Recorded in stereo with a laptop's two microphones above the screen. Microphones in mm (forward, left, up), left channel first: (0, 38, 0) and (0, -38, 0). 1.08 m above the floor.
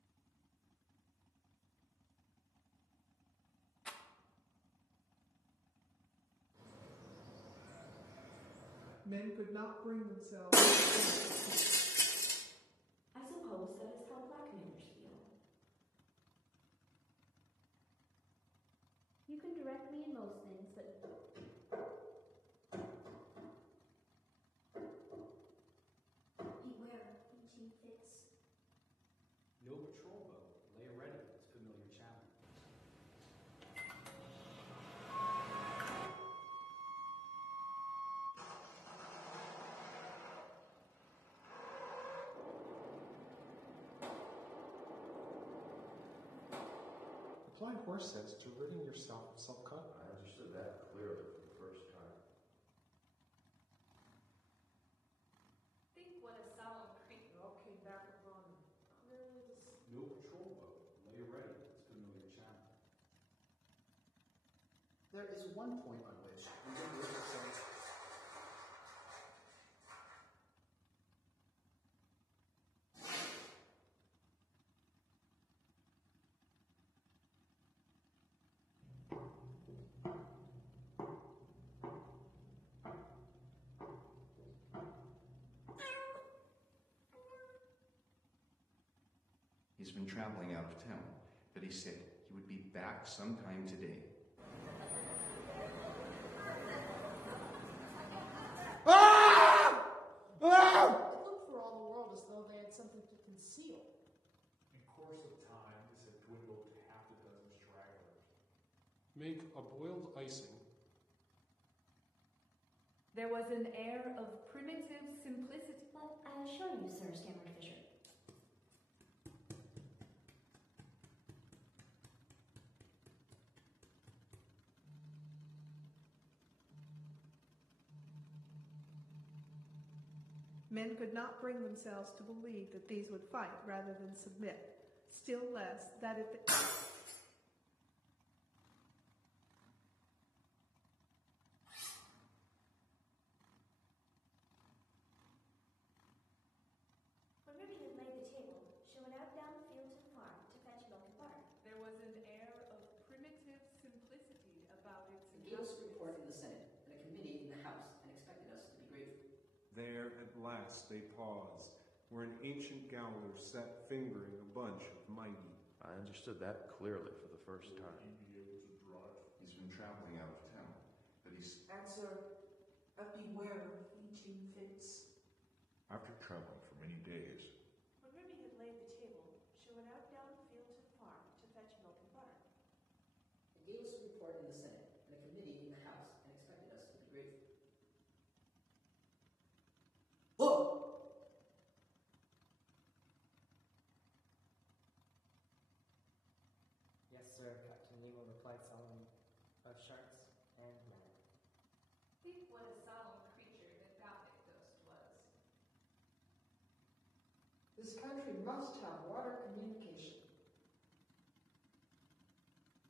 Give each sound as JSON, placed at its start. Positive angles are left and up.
{"t": 3.9, "sound": "a rattle", "side_deg": 10, "distance_m": 0.9}
{"t": 6.5, "sound": "a bird", "side_deg": -55, "distance_m": 1.8}
{"t": 9.1, "sound": "a woman speaking", "side_deg": -70, "distance_m": 1.2}
{"t": 10.5, "sound": "breaking glass", "side_deg": 35, "distance_m": 0.7}
{"t": 13.1, "sound": "a woman speaking", "side_deg": 10, "distance_m": 3.5}
{"t": 19.3, "sound": "a woman speaking", "side_deg": 5, "distance_m": 1.3}
{"t": 21.0, "sound": "knocking", "side_deg": -85, "distance_m": 4.0}
{"t": 26.6, "sound": "a woman speaking", "side_deg": 75, "distance_m": 4.0}
{"t": 29.6, "sound": "a man speaking", "side_deg": 20, "distance_m": 1.4}
{"t": 32.4, "sound": "a microwave", "side_deg": 0, "distance_m": 1.3}
{"t": 35.1, "sound": "a flute", "side_deg": 25, "distance_m": 3.5}
{"t": 38.4, "sound": "sawing", "side_deg": 30, "distance_m": 2.0}
{"t": 42.3, "sound": "a gunshot", "side_deg": -30, "distance_m": 0.9}
{"t": 47.5, "sound": "a man speaking", "side_deg": -75, "distance_m": 1.0}
{"t": 49.9, "sound": "a man speaking", "side_deg": -30, "distance_m": 2.5}
{"t": 56.0, "sound": "a woman speaking", "side_deg": -15, "distance_m": 1.9}
{"t": 57.3, "sound": "a woman speaking", "side_deg": 20, "distance_m": 3.5}
{"t": 59.9, "sound": "a man speaking", "side_deg": -40, "distance_m": 2.0}
{"t": 65.1, "sound": "a man speaking", "side_deg": 50, "distance_m": 1.5}
{"t": 66.4, "sound": "crushing", "side_deg": -70, "distance_m": 4.0}
{"t": 73.0, "sound": "a whoosh", "side_deg": 50, "distance_m": 2.5}
{"t": 78.8, "sound": "footsteps", "side_deg": -10, "distance_m": 1.3}
{"t": 85.8, "sound": "a cat meowing", "side_deg": 20, "distance_m": 0.9}
{"t": 89.8, "sound": "a man speaking", "side_deg": 0, "distance_m": 1.0}
{"t": 94.4, "sound": "laughter", "side_deg": -30, "distance_m": 1.4}
{"t": 98.9, "sound": "a scream", "side_deg": -15, "distance_m": 0.6}
{"t": 101.1, "sound": "a woman speaking", "side_deg": -65, "distance_m": 0.9}
{"t": 104.7, "sound": "a man speaking", "side_deg": -50, "distance_m": 2.5}
{"t": 109.2, "sound": "a man speaking", "side_deg": -5, "distance_m": 0.7}
{"t": 113.1, "sound": "a woman speaking", "side_deg": -25, "distance_m": 0.9}
{"t": 115.9, "sound": "a woman speaking", "side_deg": 15, "distance_m": 1.5}
{"t": 118.0, "sound": "tape being pulled", "side_deg": -30, "distance_m": 0.7}
{"t": 124.6, "sound": "a phone buzzing", "side_deg": 0, "distance_m": 1.7}
{"t": 130.7, "sound": "a woman speaking", "side_deg": -20, "distance_m": 0.9}
{"t": 136.5, "sound": "breaking glass", "side_deg": -80, "distance_m": 4.0}
{"t": 141.7, "sound": "cutlery clinking", "side_deg": 30, "distance_m": 3.5}
{"t": 147.5, "sound": "a woman speaking", "side_deg": 30, "distance_m": 4.0}
{"t": 151.6, "sound": "a woman speaking", "side_deg": 5, "distance_m": 2.0}
{"t": 155.3, "sound": "a man speaking", "side_deg": -25, "distance_m": 2.0}
{"t": 159.7, "sound": "a man speaking", "side_deg": -35, "distance_m": 0.7}
{"t": 165.8, "sound": "a man speaking", "side_deg": -10, "distance_m": 0.6}
{"t": 167.6, "sound": "a man speaking", "side_deg": 30, "distance_m": 2.5}
{"t": 169.4, "sound": "a man speaking", "side_deg": 50, "distance_m": 2.0}
{"t": 171.7, "sound": "a woman speaking", "side_deg": -65, "distance_m": 4.0}
{"t": 173.1, "sound": "a woman speaking", "side_deg": -50, "distance_m": 3.0}
{"t": 175.9, "sound": "a man speaking", "side_deg": -35, "distance_m": 0.6}
{"t": 178.0, "sound": "a woman speaking", "side_deg": -10, "distance_m": 3.0}
{"t": 183.6, "sound": "a man speaking", "side_deg": -45, "distance_m": 2.5}
{"t": 190.4, "sound": "a shout", "side_deg": -65, "distance_m": 1.5}
{"t": 197.1, "sound": "a man speaking", "side_deg": 70, "distance_m": 1.2}
{"t": 202.2, "sound": "a woman speaking", "side_deg": -60, "distance_m": 2.5}
{"t": 207.8, "sound": "a woman speaking", "side_deg": 45, "distance_m": 4.0}